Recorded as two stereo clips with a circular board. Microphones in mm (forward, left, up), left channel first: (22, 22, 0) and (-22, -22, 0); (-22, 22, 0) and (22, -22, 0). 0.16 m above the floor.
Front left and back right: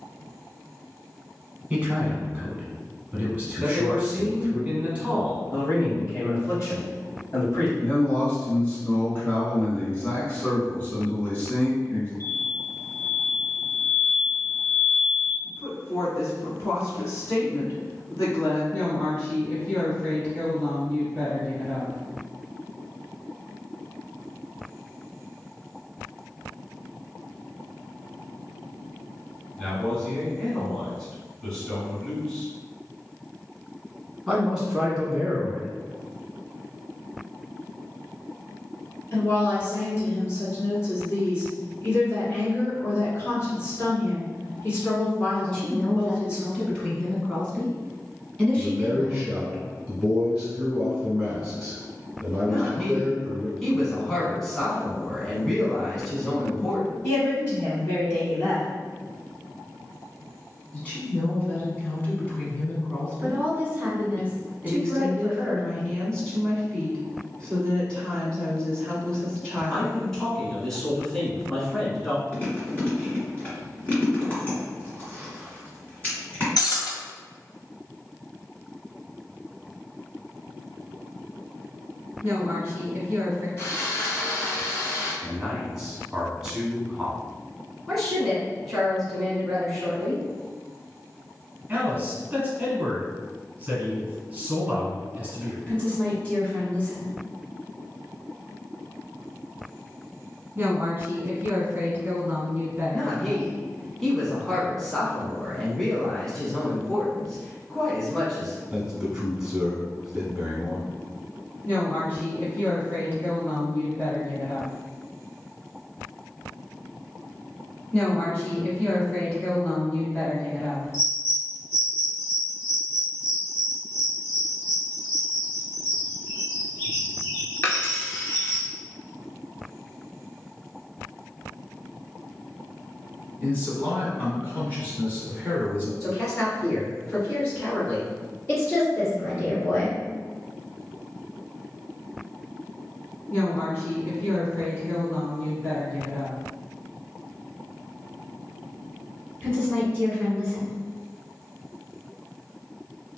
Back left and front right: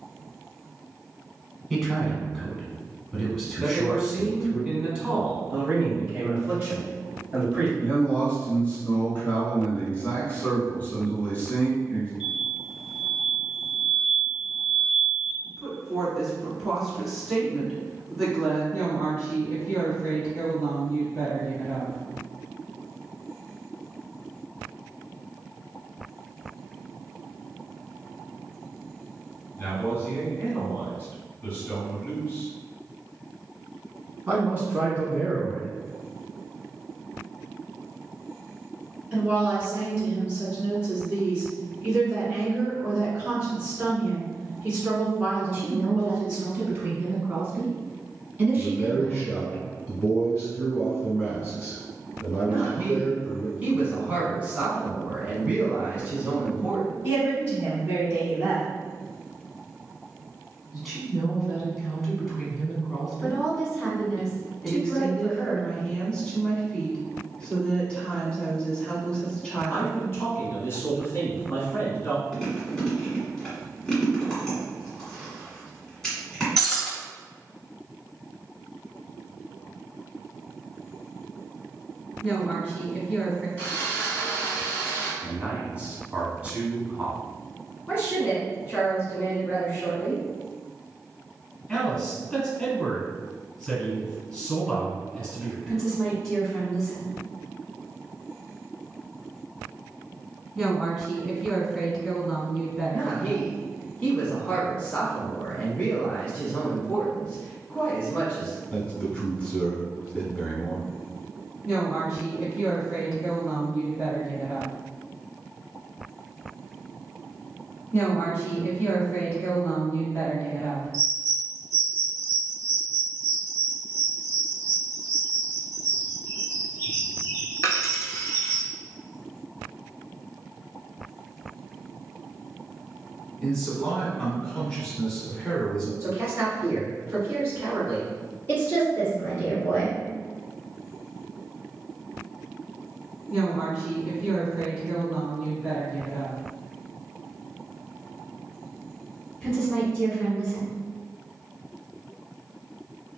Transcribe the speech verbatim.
He tried code, but it was too short. As they were seen in Natal, the rain became an affliction, and the priest began lost in snow, traveling in exact circles until they sink into... Put forth this preposterous statement, the Glen. No, Archie, if you're afraid to go alone, you'd better give it up. Lavoisier analyzed the stone of Luce. I must try the barrow. And while I sang to him such notes as these, either that anger or that conscience stung him. He struggled violently. Do you know what had started between him and Crosby? And if she did... With a merry shout, the boys threw off their masks. The Not he. He was a Harvard sophomore and realized his own importance. He had written to him the very day he left. Did she know of that encounter between him and Crosby? But all this happiness, too bright for her. My hands to my feet, so that at times I was as helpless as a child. I've been talking of this sort of thing with my friend, Doctor No, Archie, if you're afraid. The nights are too hot. Why shouldn't it? Charles demanded rather shortly. Alice, that's Edward, said Edith, so loud as to be heard. Princess, my dear friend, listen. No, Archie, if you're afraid to go alone, you'd better. Not he. He was a Harvard sophomore and realized his own importance quite as much as... That's the truth, sir, said Barrymore. No, Archie, if you're afraid to go alone, you'd better give it up. No, Archie, if you're afraid to go alone, you'd better give it up. In sublime unconsciousness of heroism. So cast out fear, for fear is cowardly. It's just this, my dear boy. No, Archie, if you're afraid to go alone, you'd better give it up. Princess, my dear friend, listen.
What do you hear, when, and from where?
1.7 s a man speaking: 140° right, 1.0 m
3.6 s a man speaking: 110° right, 1.1 m
5.5 s a man speaking: 20° left, 1.8 m
7.8 s a man speaking: 90° left, 1.3 m
12.2 s an explosion: 40° left, 1.8 m
15.4 s a woman speaking: 40° left, 1.7 m
18.7 s a woman speaking: 90° left, 1.6 m
29.6 s a man speaking: 115° left, 1.6 m
34.3 s a man speaking: 65° right, 1.2 m
39.1 s a woman speaking: 15° left, 1.6 m
45.4 s a woman speaking: 15° right, 1.3 m
48.6 s a man speaking: 145° left, 1.7 m
52.5 s a woman speaking: 30° right, 1.1 m
57.0 s a woman speaking: 15° left, 1.4 m
60.7 s a woman speaking: 45° left, 1.2 m
63.2 s a woman speaking: 145° right, 1.4 m
64.6 s a woman speaking: 100° left, 1.1 m
69.7 s a man speaking: 125° left, 1.4 m
72.3 s chewing: 70° left, 1.6 m
76.6 s breaking glass: 50° left, 1.7 m
82.2 s a woman speaking: 165° left, 1.2 m
83.6 s sawing: 80° left, 1.4 m
85.2 s a man speaking: 75° right, 1.1 m
87.9 s a woman speaking: 125° left, 1.6 m
91.7 s a man speaking: 165° right, 1.5 m
95.7 s a woman speaking: 65° left, 1.0 m
100.5 s a woman speaking: 145° right, 1.3 m
102.9 s a woman speaking: 120° left, 1.0 m
108.7 s a man speaking: 165° left, 1.0 m
111.7 s a woman speaking: 25° left, 1.6 m
117.9 s a woman speaking: 95° left, 1.5 m
120.9 s a bird: 15° left, 1.9 m
127.6 s a dropped coin: 100° left, 0.8 m
133.4 s a man speaking: 65° left, 1.6 m
136.0 s a man speaking: straight ahead, 1.8 m
138.5 s a woman speaking: 85° left, 1.6 m
143.3 s a woman speaking: 20° left, 1.7 m
149.4 s a woman speaking: 85° left, 1.3 m